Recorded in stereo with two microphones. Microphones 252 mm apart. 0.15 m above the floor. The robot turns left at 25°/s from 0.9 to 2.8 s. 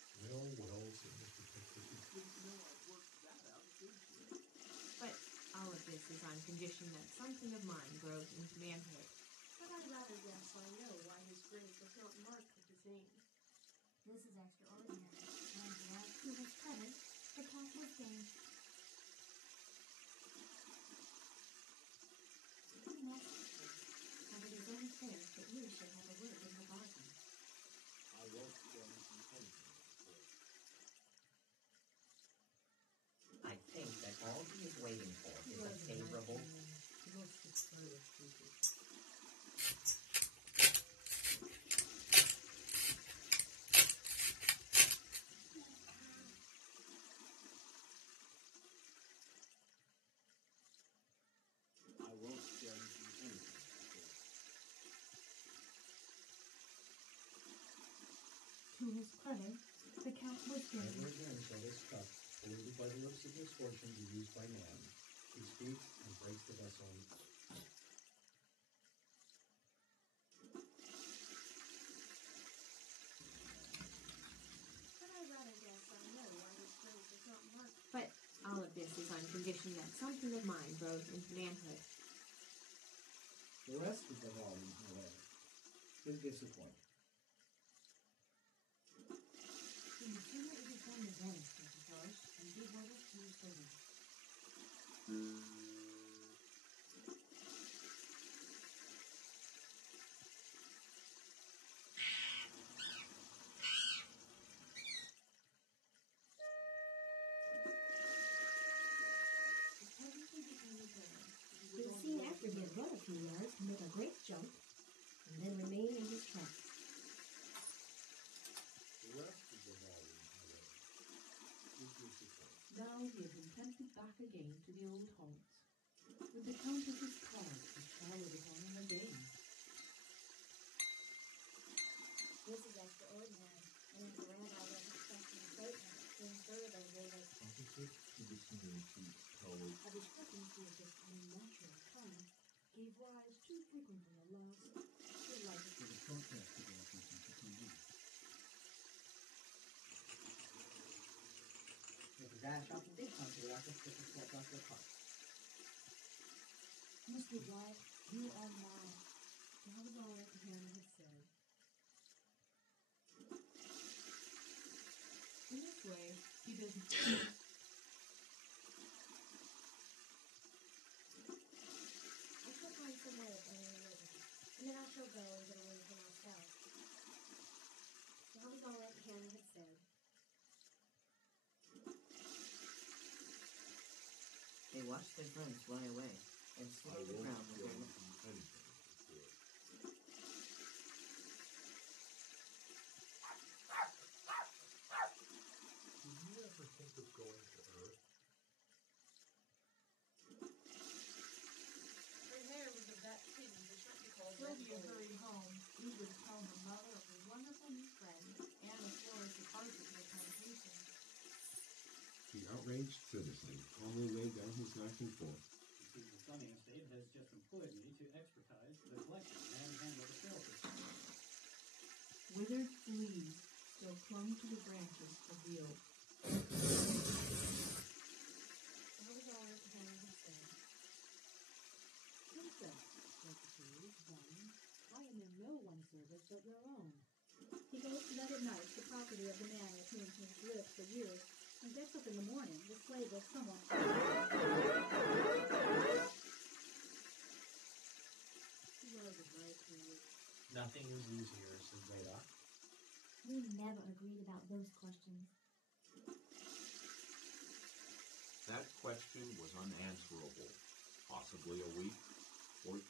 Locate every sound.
0.1 s a man speaking: 10° right (ahead or behind), 2.5 m; by 2.0 s 35° right (ahead or behind), 2.5 m
2.1 s a woman speaking: 5° right (ahead or behind), 1.2 m; by 4.3 s 10° right (ahead or behind), 1.2 m
5.0 s a woman speaking: 5° left (ahead or behind), 1.2 m
9.6 s a woman speaking: 25° left (ahead or behind), 1.3 m
14.1 s a woman speaking: 10° left (ahead or behind), 1.2 m
16.2 s a woman speaking: 20° right (ahead or behind), 1.0 m
22.9 s a woman speaking: 15° right (ahead or behind), 1.4 m
28.1 s a man speaking: 30° left (ahead or behind), 1.7 m
33.4 s a man speaking: 25° right (ahead or behind), 2.5 m
35.5 s a woman speaking: 25° right (ahead or behind), 1.8 m
37.6 s hammering: 55° right (ahead or behind), 0.7 m
39.6 s a camera shutter: 5° right (ahead or behind), 0.9 m
45.3 s a child speaking: 10° right (ahead or behind), 1.9 m
52.0 s a man speaking: 10° right (ahead or behind), 1.2 m
58.7 s a woman speaking: 15° left (ahead or behind), 1.5 m
60.8 s a man speaking: 40° right (ahead or behind), 2.5 m
67.1 s writing: 25° right (ahead or behind), 1.1 m
73.2 s typing on a keyboard: 15° right (ahead or behind), 0.7 m
75.0 s a woman speaking: 30° right (ahead or behind), 1.8 m
77.9 s a woman speaking: centre (ahead or behind), 1.4 m
83.7 s a man speaking: 25° right (ahead or behind), 1.3 m
90.0 s a woman speaking: 20° right (ahead or behind), 1.1 m
95.1 s a piano: 45° right (ahead or behind), 0.9 m
102.0 s a bird: 10° right (ahead or behind), 2.0 m
106.4 s a flute: 40° left (ahead or behind), 1.0 m
109.8 s a woman speaking: 25° left (ahead or behind), 1.4 m
111.8 s a woman speaking: 25° right (ahead or behind), 1.1 m
117.5 s crushing: 10° right (ahead or behind), 1.2 m
119.0 s a man speaking: 40° right (ahead or behind), 2 m
122.7 s a woman speaking: 35° right (ahead or behind), 1.8 m
128.9 s a clink: 20° left (ahead or behind), 0.7 m
132.4 s a woman speaking: 35° right (ahead or behind), 2.5 m
137.4 s a man speaking: 25° left (ahead or behind), 1.9 m
139.8 s a woman speaking: 30° right (ahead or behind), 1.3 m
145.8 s a man speaking: 10° right (ahead or behind), 1.9 m
149.8 s a bell: 5° right (ahead or behind), 1.5 m
152.2 s a man speaking: 40° right (ahead or behind), 2.5 m
157.1 s a woman speaking: 20° right (ahead or behind), 1.4 m
159.7 s a woman speaking: 40° right (ahead or behind), 1.8 m
165.5 s a woman speaking: 25° right (ahead or behind), 1.1 m
166.9 s a gasp: 65° left (ahead or behind), 1.0 m
172.4 s a woman speaking: 30° left (ahead or behind), 1.6 m
178.3 s a woman speaking: 25° right (ahead or behind), 1.9 m
184.7 s a man speaking: 20° right (ahead or behind), 1.0 m
186.8 s a man speaking: 20° right (ahead or behind), 1.5 m
193.2 s a dog barking: 15° right (ahead or behind), 1.5 m
196.0 s a man speaking: 10° right (ahead or behind), 1.5 m
202.3 s a woman speaking: 45° right (ahead or behind), 2.5 m
204.3 s a woman speaking: 20° left (ahead or behind), 1.2 m
210.1 s keys jangling: 25° right (ahead or behind), 1.3 m
212.3 s a man speaking: 45° left (ahead or behind), 1.4 m
215.8 s a man speaking: 10° left (ahead or behind), 1.4 m
220.6 s a cupboard door: 15° right (ahead or behind), 0.6 m
222.3 s a woman speaking: 40° right (ahead or behind), 1.4 m
226.2 s tearing paper: 15° right (ahead or behind), 2 m
229.0 s a woman speaking: 40° right (ahead or behind), 2.5 m
232.3 s a woman speaking: 15° right (ahead or behind), 2.5 m
237.7 s a woman speaking: 15° right (ahead or behind), 2 m
243.7 s an alarm: 35° right (ahead or behind), 3 m
248.8 s a woman speaking: 35° right (ahead or behind), 1.5 m
250.5 s a man speaking: 45° right (ahead or behind), 2.5 m
253.2 s a woman speaking: 25° left (ahead or behind), 1.1 m
258.5 s a man speaking: 15° left (ahead or behind), 1.0 m